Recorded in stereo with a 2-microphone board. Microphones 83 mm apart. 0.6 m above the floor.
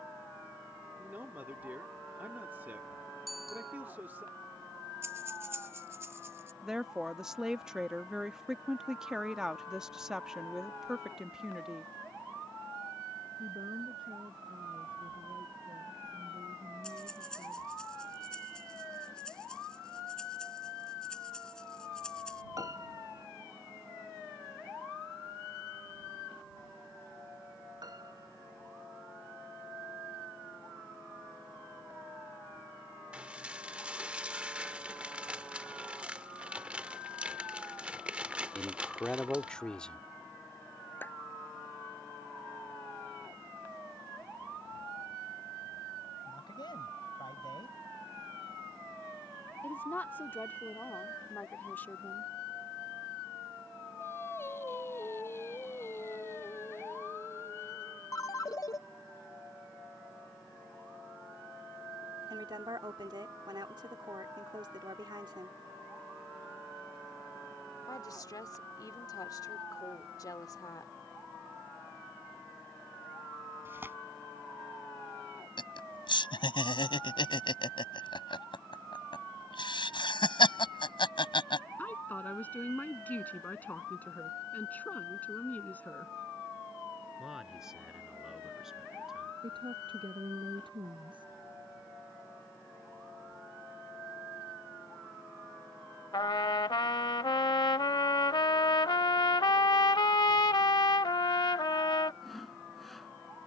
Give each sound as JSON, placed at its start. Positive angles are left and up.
{"t": 1.0, "sound": "a man speaking", "side_deg": -20}
{"t": 3.3, "sound": "a bicycle bell", "side_deg": 0}
{"t": 5.0, "sound": "breathing", "side_deg": -30}
{"t": 6.6, "sound": "a woman speaking", "side_deg": -5}
{"t": 13.4, "sound": "a woman speaking", "side_deg": -80}
{"t": 16.8, "sound": "breathing", "side_deg": 10}
{"t": 22.6, "sound": "a piano", "side_deg": -45}
{"t": 27.8, "sound": "a piano", "side_deg": -55}
{"t": 33.1, "sound": "dishes clattering", "side_deg": -15}
{"t": 38.5, "sound": "a man speaking", "side_deg": 10}
{"t": 41.0, "sound": "a clap", "side_deg": 25}
{"t": 46.3, "sound": "a man speaking", "side_deg": 65}
{"t": 49.6, "sound": "a woman speaking", "side_deg": 25}
{"t": 54.0, "sound": "singing", "side_deg": 30}
{"t": 58.1, "sound": "a ringtone", "side_deg": 45}
{"t": 62.3, "sound": "a woman speaking", "side_deg": -55}
{"t": 67.9, "sound": "a woman speaking", "side_deg": 50}
{"t": 73.7, "sound": "tearing paper", "side_deg": -30}
{"t": 75.6, "sound": "laughter", "side_deg": 75}
{"t": 81.8, "sound": "a woman speaking", "side_deg": 20}
{"t": 87.2, "sound": "a man speaking", "side_deg": -5}
{"t": 89.4, "sound": "a woman speaking", "side_deg": -75}
{"t": 96.1, "sound": "a trumpet", "side_deg": 60}
{"t": 102.2, "sound": "sawing", "side_deg": 0}